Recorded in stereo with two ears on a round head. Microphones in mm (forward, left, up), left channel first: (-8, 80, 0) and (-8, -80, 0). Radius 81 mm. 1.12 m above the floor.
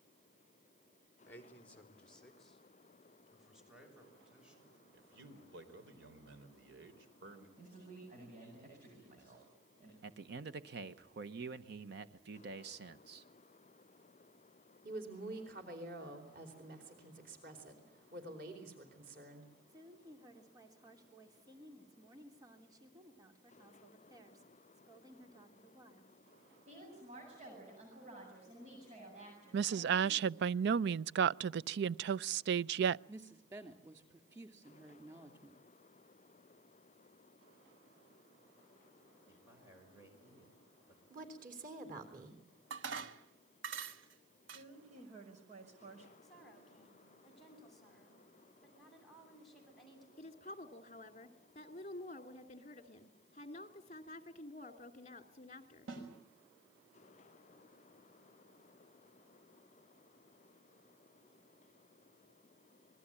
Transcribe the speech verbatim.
eighteen seventy-six, to frustrate repetition. If you, like other young men of the age, burn instantly, I began to extricate myself. At the end of the Cape, where you and he met a few days since. He was muy caballero, as the Mexicans express it, where the ladies were concerned. Soon he heard his wife's harsh voice singing his morning song as she went about her household affairs, scolding her daughter the while. Felix marched over to Uncle Roger's and we trailed after. Missus Ashe had by no means got to the tea and toast stage yet. Missus Bennet was profuse in her acknowledgement. What did you say about me? Soon he heard his wife's harsh sorrow came, a gentle sorrow, but not at all in the shape of any. It is probable, however, that little more would have been heard of him had not the South African War broken out soon after.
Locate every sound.
1.3 s a man speaking: 10° left (ahead or behind), 3.5 m; by 4.8 s 5° right (ahead or behind), 9 m
4.9 s a man speaking: 75° right (ahead or behind), 4.5 m
7.6 s a man speaking: 45° right (ahead or behind), 9 m
10.0 s a man speaking: 60° right (ahead or behind), 1.2 m
14.8 s a woman speaking: 50° right (ahead or behind), 4 m
19.7 s a woman speaking: 20° right (ahead or behind), 3 m
26.7 s a woman speaking: 40° right (ahead or behind), 8 m
29.5 s a woman speaking: 65° right (ahead or behind), 0.5 m
33.1 s a woman speaking: 20° right (ahead or behind), 3 m
39.3 s a man speaking: 15° right (ahead or behind), 4.5 m
41.1 s a woman speaking: 50° right (ahead or behind), 4 m
42.7 s dishes clattering: 80° right, 1.3 m
44.5 s a woman speaking: 40° right (ahead or behind), 6 m
46.2 s a woman speaking: centre (ahead or behind), 8.5 m
50.2 s a woman speaking: 40° left (ahead or behind), 2.5 m
55.9 s a snare drum: 75° right (ahead or behind), 6 m